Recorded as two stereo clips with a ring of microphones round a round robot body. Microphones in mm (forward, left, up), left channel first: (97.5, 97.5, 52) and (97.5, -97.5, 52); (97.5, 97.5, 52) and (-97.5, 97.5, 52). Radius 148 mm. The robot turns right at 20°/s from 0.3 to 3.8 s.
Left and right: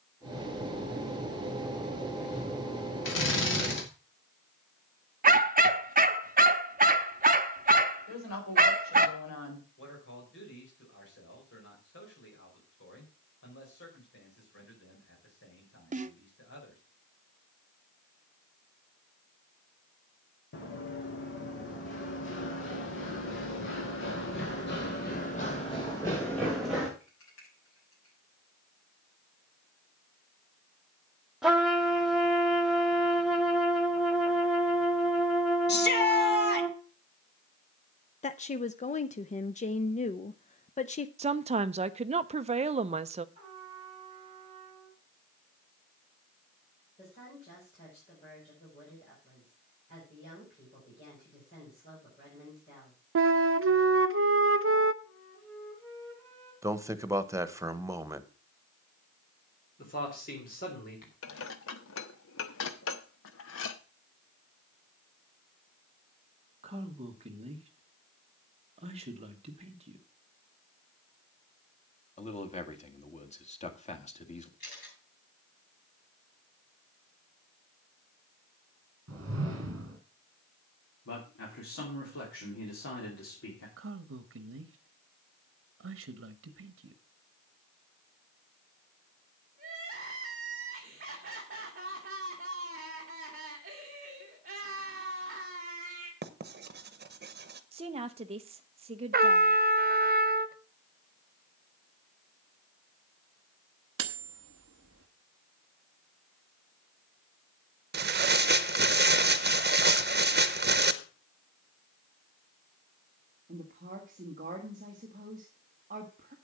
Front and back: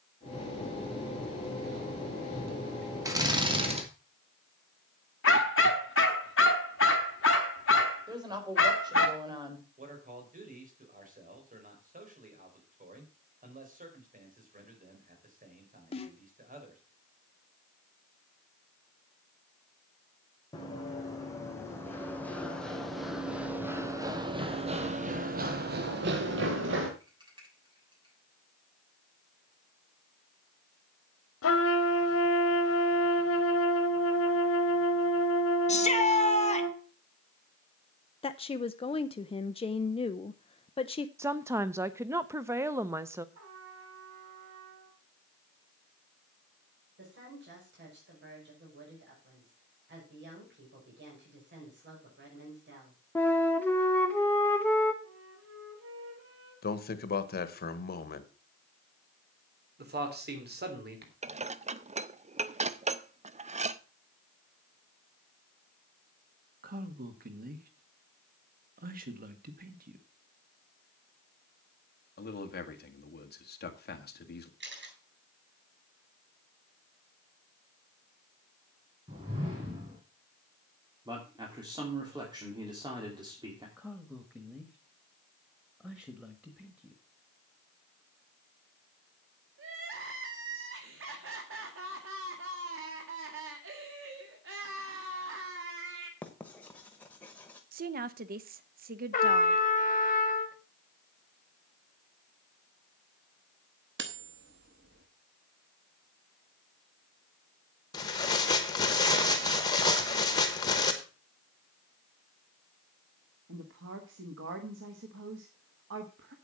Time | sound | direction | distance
3.0 | a drill | 105° left | 3 m
5.2 | a dog barking | 45° right | 0.7 m
8.1 | a woman speaking | 110° left | 4 m
9.8 | a man speaking | 135° left | 4.5 m
15.9 | a snare drum | 50° right | 0.8 m
20.5 | running footsteps | 70° left | 3 m
27.0 | a rattle | 115° left | 6.5 m
31.4 | a trumpet | straight ahead | 1.4 m
35.7 | a shout | 55° left | 1.9 m
38.2 | a woman speaking | 50° left | 0.7 m
41.2 | a woman speaking | 115° right | 0.5 m
43.4 | a trumpet | 165° right | 3 m
47.0 | a woman speaking | 155° left | 6 m
53.1 | a flute | 85° right | 0.6 m
55.0 | a flute | 175° left | 4 m
56.6 | a man speaking | 20° right | 1.2 m
59.8 | a man speaking | 145° left | 3.5 m
61.2 | dishes clattering | 120° left | 0.8 m
66.6 | a man speaking | 145° right | 1.3 m
72.2 | a man speaking | 35° left | 1.9 m
74.6 | a camera shutter | 150° left | 8.5 m
79.1 | a whoosh | 110° right | 1.6 m
81.0 | a man speaking | 110° left | 3 m
83.8 | a man speaking | 95° right | 1.0 m
89.6 | crying | 150° right | 2.0 m
96.2 | writing | 80° right | 1.0 m
97.7 | a woman speaking | 145° right | 0.6 m
99.1 | a trumpet | 50° right | 0.9 m
104.0 | cutlery clinking | 130° right | 0.7 m
107.9 | tearing paper | 70° right | 0.9 m
113.5 | a woman speaking | 150° right | 1.1 m